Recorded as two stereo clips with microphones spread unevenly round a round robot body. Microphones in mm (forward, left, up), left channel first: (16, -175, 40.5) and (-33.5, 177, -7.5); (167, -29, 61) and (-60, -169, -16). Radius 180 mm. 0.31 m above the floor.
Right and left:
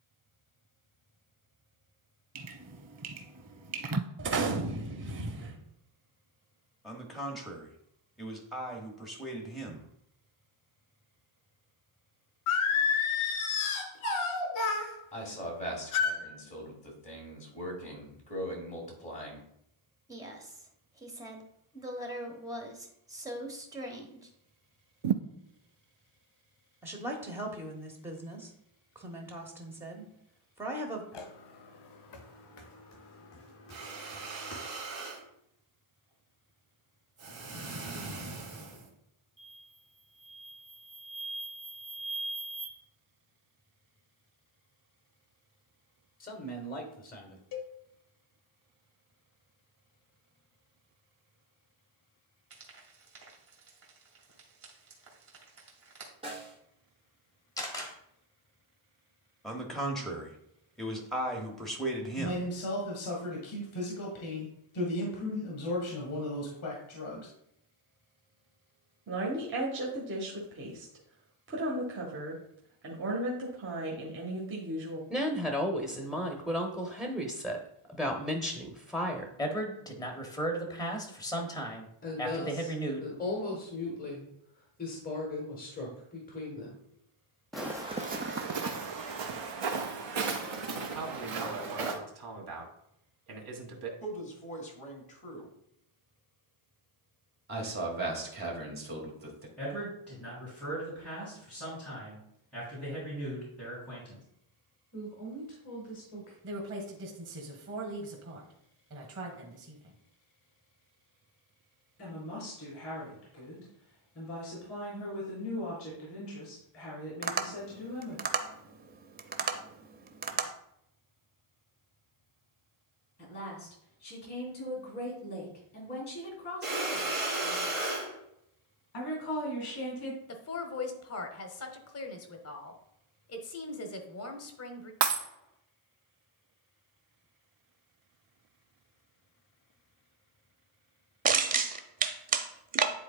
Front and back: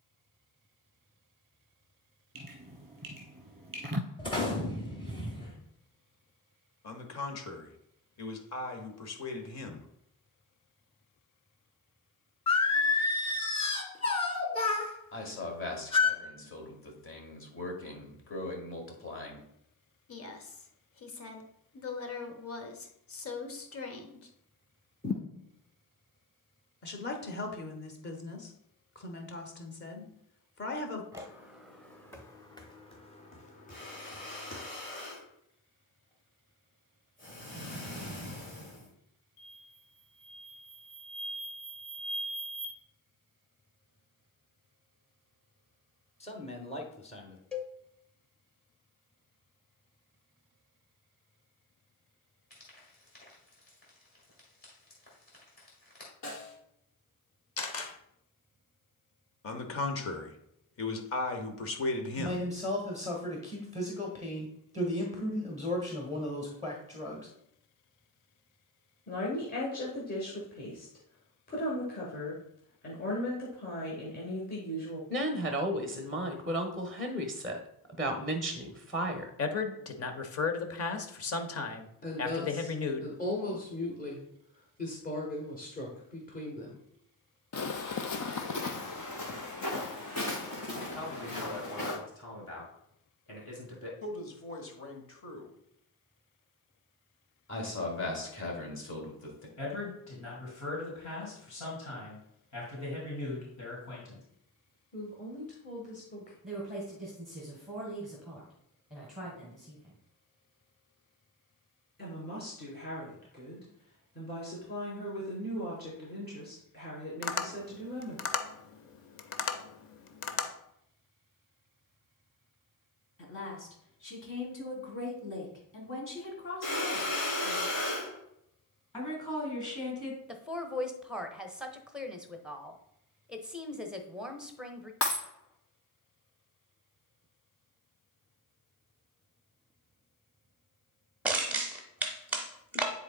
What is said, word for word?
On the contrary, it was I who persuaded him. I saw vast caverns filled with the things, working, growing, multiplying. Yes, he said. The letter was so strange. I should like to help you in this business, Clement Austin said, for I have a... Some men like the sound of it. On the contrary, it was I who persuaded him. He might himself have suffered acute physical pain through the imprudent absorption of one of those quack drugs. Line the edge of the dish with paste, put on the cover, and ornament the pie in any of the usual... Nan had always in mind what Uncle Henry said about mentioning fire. Edward did not refer to the past for some time and after they had renewed. And almost mutely, this bargain was struck between them. Probably know what I was Tom about, and it isn't a bit... Hilda's voice rang true. I saw vast caverns filled with the thing. Edward did not refer to the past for some time after they had renewed their acquaintance. You have only told this book... They were placed at distances of four leagues apart, and I tried them this evening. Emma must do Harriet good, and by supplying her with a new object of interest, Harriet may be said to do Emma. At last, she came to a great lake, and when she had crossed it... I recall your shanty... The four-voiced part has such a clearness withal. It seems as if warm spring breeze...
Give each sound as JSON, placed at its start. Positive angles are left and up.
{"t": 2.4, "sound": "dripping", "azimuth_deg": 150, "distance_m": 1.3}
{"t": 4.2, "sound": "a gunshot", "azimuth_deg": 120, "distance_m": 0.9}
{"t": 6.8, "sound": "a man speaking", "azimuth_deg": 15, "distance_m": 1.2}
{"t": 12.5, "sound": "singing", "azimuth_deg": -40, "distance_m": 1.5}
{"t": 15.1, "sound": "a man speaking", "azimuth_deg": -10, "distance_m": 2.0}
{"t": 20.1, "sound": "a woman speaking", "azimuth_deg": 40, "distance_m": 1.2}
{"t": 25.0, "sound": "a thud", "azimuth_deg": 95, "distance_m": 0.9}
{"t": 26.8, "sound": "a woman speaking", "azimuth_deg": 50, "distance_m": 1.1}
{"t": 31.1, "sound": "footsteps", "azimuth_deg": -65, "distance_m": 1.4}
{"t": 33.7, "sound": "breathing", "azimuth_deg": 100, "distance_m": 2.0}
{"t": 39.4, "sound": "an explosion", "azimuth_deg": 85, "distance_m": 1.3}
{"t": 46.2, "sound": "a man speaking", "azimuth_deg": -40, "distance_m": 1.3}
{"t": 47.5, "sound": "a cowbell", "azimuth_deg": -70, "distance_m": 1.2}
{"t": 52.5, "sound": "frying", "azimuth_deg": 100, "distance_m": 1.9}
{"t": 56.2, "sound": "a snare drum", "azimuth_deg": 20, "distance_m": 3.0}
{"t": 57.6, "sound": "a camera shutter", "azimuth_deg": 0, "distance_m": 1.4}
{"t": 59.4, "sound": "a man speaking", "azimuth_deg": 20, "distance_m": 1.0}
{"t": 62.2, "sound": "a man speaking", "azimuth_deg": -60, "distance_m": 1.7}
{"t": 69.1, "sound": "a woman speaking", "azimuth_deg": 95, "distance_m": 1.3}
{"t": 75.1, "sound": "a woman speaking", "azimuth_deg": 165, "distance_m": 0.9}
{"t": 79.4, "sound": "a man speaking", "azimuth_deg": 0, "distance_m": 1.1}
{"t": 82.0, "sound": "a woman speaking", "azimuth_deg": -25, "distance_m": 1.5}
{"t": 87.5, "sound": "footsteps", "azimuth_deg": 5, "distance_m": 0.9}
{"t": 90.9, "sound": "a man speaking", "azimuth_deg": 90, "distance_m": 1.8}
{"t": 94.0, "sound": "a woman speaking", "azimuth_deg": -10, "distance_m": 1.7}
{"t": 97.5, "sound": "a man speaking", "azimuth_deg": 75, "distance_m": 1.8}
{"t": 99.6, "sound": "a man speaking", "azimuth_deg": 5, "distance_m": 4.0}
{"t": 104.9, "sound": "a woman speaking", "azimuth_deg": -40, "distance_m": 1.7}
{"t": 106.4, "sound": "a woman speaking", "azimuth_deg": 135, "distance_m": 1.8}
{"t": 112.0, "sound": "a woman speaking", "azimuth_deg": -25, "distance_m": 3.5}
{"t": 117.2, "sound": "tapping", "azimuth_deg": 70, "distance_m": 0.5}
{"t": 123.2, "sound": "a woman speaking", "azimuth_deg": -15, "distance_m": 3.0}
{"t": 126.6, "sound": "breathing", "azimuth_deg": 30, "distance_m": 3.0}
{"t": 128.9, "sound": "a woman speaking", "azimuth_deg": -50, "distance_m": 4.0}
{"t": 130.3, "sound": "a woman speaking", "azimuth_deg": -95, "distance_m": 1.0}
{"t": 135.0, "sound": "breaking glass", "azimuth_deg": 85, "distance_m": 2.5}
{"t": 141.2, "sound": "crushing", "azimuth_deg": 145, "distance_m": 0.6}